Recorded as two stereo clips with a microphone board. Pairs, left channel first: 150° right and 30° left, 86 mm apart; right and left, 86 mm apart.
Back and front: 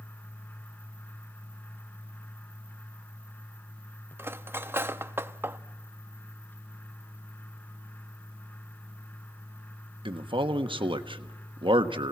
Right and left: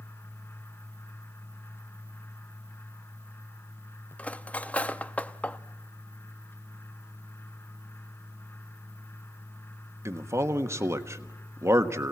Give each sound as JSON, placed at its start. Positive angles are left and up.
{"t": 4.2, "sound": "cutlery clinking", "azimuth_deg": -25, "distance_m": 0.6}
{"t": 10.1, "sound": "a man speaking", "azimuth_deg": 35, "distance_m": 1.2}